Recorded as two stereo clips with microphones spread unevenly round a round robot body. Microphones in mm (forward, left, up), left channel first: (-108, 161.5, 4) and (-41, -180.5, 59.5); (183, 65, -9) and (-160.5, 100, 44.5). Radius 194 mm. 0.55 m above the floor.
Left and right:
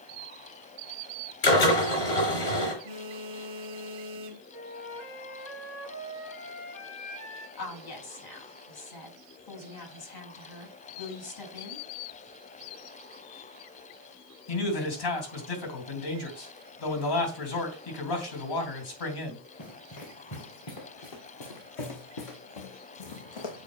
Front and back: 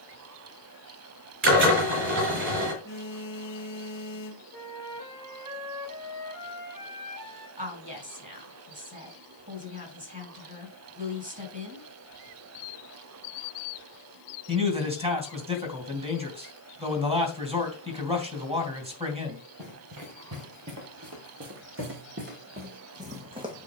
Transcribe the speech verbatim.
Ah, yes, now, he said, holding out his hand to her. Will you step in? He knew that his task was difficult and dangerous, though in the last resort he could rush to the water and spring in.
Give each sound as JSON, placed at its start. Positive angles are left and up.
{"t": 1.4, "sound": "a drill", "azimuth_deg": 120, "distance_m": 4.5}
{"t": 2.8, "sound": "a phone buzzing", "azimuth_deg": -60, "distance_m": 1.8}
{"t": 4.5, "sound": "a flute", "azimuth_deg": 140, "distance_m": 5.0}
{"t": 7.6, "sound": "a woman speaking", "azimuth_deg": 105, "distance_m": 3.5}
{"t": 14.5, "sound": "a man speaking", "azimuth_deg": 100, "distance_m": 3.0}
{"t": 19.6, "sound": "running footsteps", "azimuth_deg": 145, "distance_m": 3.0}